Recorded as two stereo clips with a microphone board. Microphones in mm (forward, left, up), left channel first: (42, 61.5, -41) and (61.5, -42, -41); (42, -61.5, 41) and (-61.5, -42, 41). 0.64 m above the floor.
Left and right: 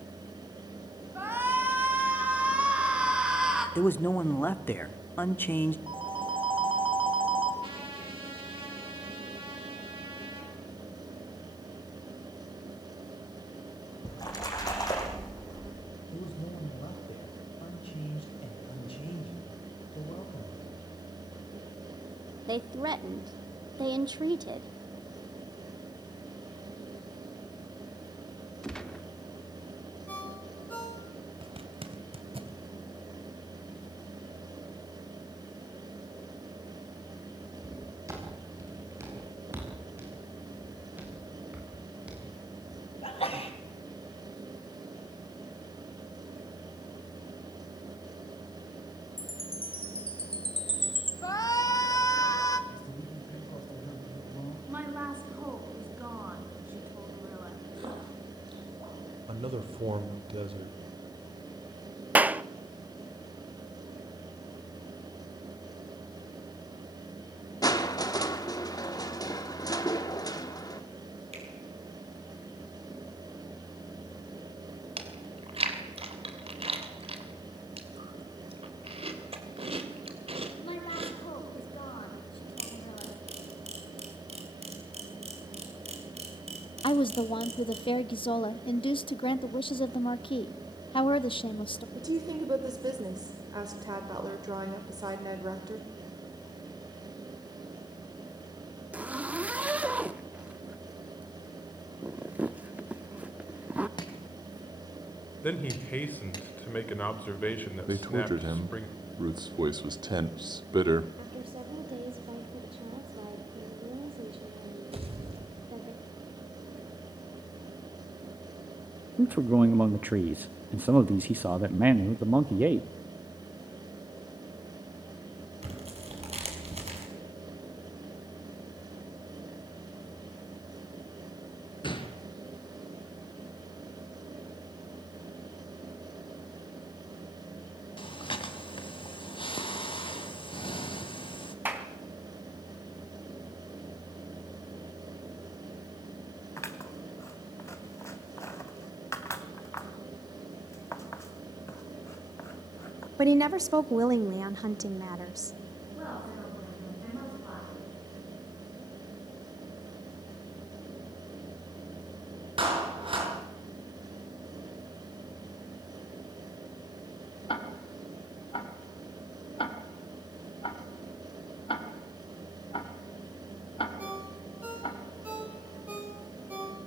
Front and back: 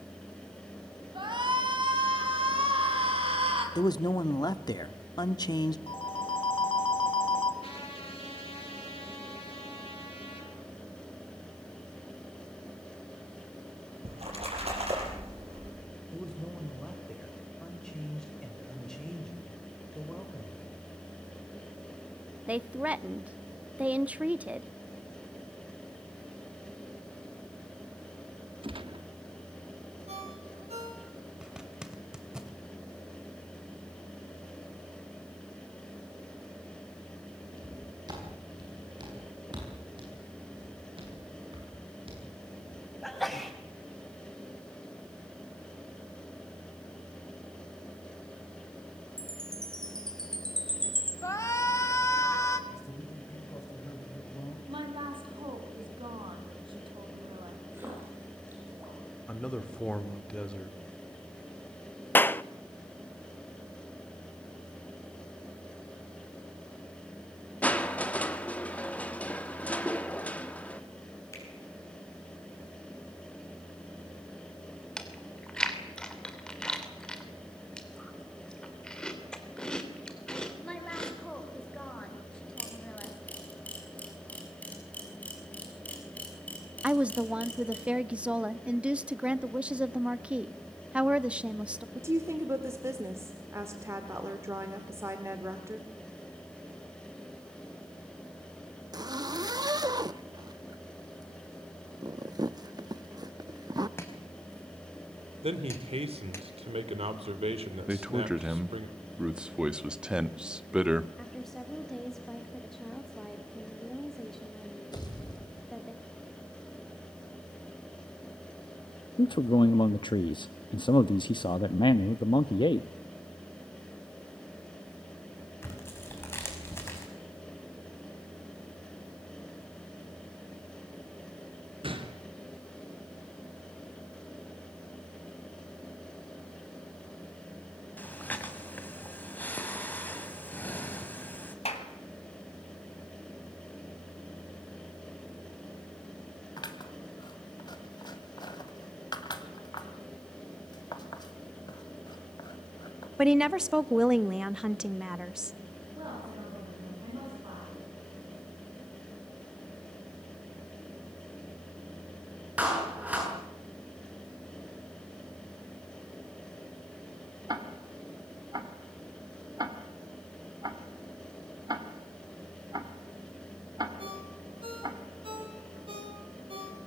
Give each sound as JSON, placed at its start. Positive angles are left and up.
{"t": 1.1, "sound": "a shout", "azimuth_deg": -145, "distance_m": 6.0}
{"t": 3.8, "sound": "a man speaking", "azimuth_deg": 30, "distance_m": 1.2}
{"t": 5.9, "sound": "a phone ringing", "azimuth_deg": -45, "distance_m": 2.5}
{"t": 7.6, "sound": "a trumpet", "azimuth_deg": -40, "distance_m": 8.0}
{"t": 14.1, "sound": "a splash", "azimuth_deg": 155, "distance_m": 8.5}
{"t": 16.1, "sound": "a man speaking", "azimuth_deg": 75, "distance_m": 2.5}
{"t": 22.5, "sound": "a woman speaking", "azimuth_deg": -115, "distance_m": 0.9}
{"t": 28.6, "sound": "a gunshot", "azimuth_deg": 180, "distance_m": 1.3}
{"t": 30.1, "sound": "a ringtone", "azimuth_deg": 175, "distance_m": 7.5}
{"t": 31.4, "sound": "a zipper", "azimuth_deg": -105, "distance_m": 2.5}
{"t": 37.5, "sound": "footsteps", "azimuth_deg": -140, "distance_m": 9.5}
{"t": 43.0, "sound": "a sneeze", "azimuth_deg": 80, "distance_m": 4.5}
{"t": 49.2, "sound": "a chime", "azimuth_deg": 75, "distance_m": 2.0}
{"t": 51.2, "sound": "a shout", "azimuth_deg": 50, "distance_m": 1.8}
{"t": 52.7, "sound": "a man speaking", "azimuth_deg": 50, "distance_m": 3.5}
{"t": 54.7, "sound": "a woman speaking", "azimuth_deg": -150, "distance_m": 4.5}
{"t": 57.7, "sound": "a splash", "azimuth_deg": -120, "distance_m": 8.5}
{"t": 59.3, "sound": "a man speaking", "azimuth_deg": -90, "distance_m": 2.5}
{"t": 62.1, "sound": "a clap", "azimuth_deg": -40, "distance_m": 0.6}
{"t": 67.6, "sound": "crushing", "azimuth_deg": 60, "distance_m": 1.5}
{"t": 71.3, "sound": "a finger snap", "azimuth_deg": -75, "distance_m": 8.0}
{"t": 75.0, "sound": "chewing", "azimuth_deg": -95, "distance_m": 3.0}
{"t": 80.6, "sound": "a woman speaking", "azimuth_deg": 70, "distance_m": 6.0}
{"t": 82.6, "sound": "a camera shutter", "azimuth_deg": -85, "distance_m": 6.0}
{"t": 86.8, "sound": "a woman speaking", "azimuth_deg": 95, "distance_m": 1.0}
{"t": 92.0, "sound": "a woman speaking", "azimuth_deg": -125, "distance_m": 2.0}
{"t": 98.9, "sound": "a zipper", "azimuth_deg": -150, "distance_m": 0.9}
{"t": 104.0, "sound": "chopping", "azimuth_deg": 55, "distance_m": 4.0}
{"t": 105.4, "sound": "a man speaking", "azimuth_deg": 175, "distance_m": 2.5}
{"t": 107.9, "sound": "a man speaking", "azimuth_deg": -110, "distance_m": 1.1}
{"t": 111.2, "sound": "a woman speaking", "azimuth_deg": -95, "distance_m": 1.8}
{"t": 114.9, "sound": "a pop", "azimuth_deg": -60, "distance_m": 4.0}
{"t": 119.2, "sound": "a man speaking", "azimuth_deg": -15, "distance_m": 0.7}
{"t": 125.6, "sound": "tearing paper", "azimuth_deg": -75, "distance_m": 6.0}
{"t": 131.8, "sound": "a gunshot", "azimuth_deg": 140, "distance_m": 2.5}
{"t": 138.0, "sound": "breathing", "azimuth_deg": 65, "distance_m": 2.0}
{"t": 141.7, "sound": "a clap", "azimuth_deg": -5, "distance_m": 3.0}
{"t": 146.6, "sound": "scissors", "azimuth_deg": 35, "distance_m": 2.0}
{"t": 153.2, "sound": "a woman speaking", "azimuth_deg": -110, "distance_m": 0.7}
{"t": 155.9, "sound": "a woman speaking", "azimuth_deg": -150, "distance_m": 10.0}
{"t": 162.6, "sound": "a clap", "azimuth_deg": -115, "distance_m": 8.0}
{"t": 167.5, "sound": "ticking", "azimuth_deg": 125, "distance_m": 2.0}
{"t": 174.0, "sound": "a ringtone", "azimuth_deg": -155, "distance_m": 7.0}